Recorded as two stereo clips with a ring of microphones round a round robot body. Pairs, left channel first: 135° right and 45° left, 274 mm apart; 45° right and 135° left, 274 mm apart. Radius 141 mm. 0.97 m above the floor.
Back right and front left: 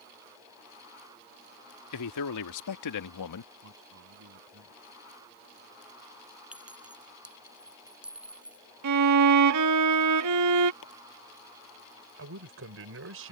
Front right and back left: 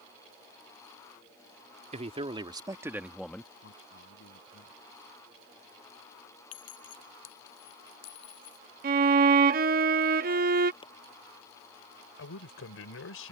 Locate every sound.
1.9 s a man speaking: 155° right; by 3.5 s 125° right
3.6 s a man speaking: 5° left
6.5 s a clink: 40° right
8.8 s a violin: 75° left
10.8 s chopping: 120° right
12.2 s a man speaking: straight ahead